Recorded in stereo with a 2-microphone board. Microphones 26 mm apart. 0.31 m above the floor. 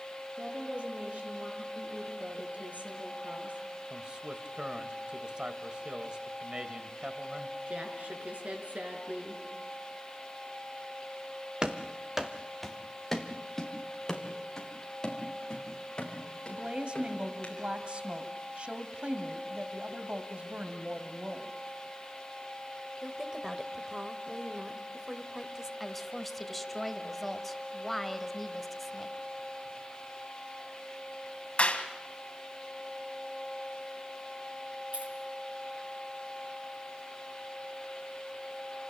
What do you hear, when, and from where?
0.4 s a woman speaking: 55° right (ahead or behind), 7.5 m; by 3.6 s 70° right (ahead or behind), 4 m
3.9 s a man speaking: 35° right (ahead or behind), 1.6 m
7.7 s a woman speaking: 65° right (ahead or behind), 4.5 m
11.6 s running footsteps: 35° right (ahead or behind), 1.8 m; by 17.5 s 35° left (ahead or behind), 7.5 m
16.5 s a woman speaking: 45° right (ahead or behind), 1.9 m
23.0 s a woman speaking: 20° right (ahead or behind), 1.4 m
25.8 s a woman speaking: 5° left (ahead or behind), 1.2 m
31.6 s a clap: 55° left (ahead or behind), 1.9 m
34.9 s keys jangling: 55° right (ahead or behind), 3 m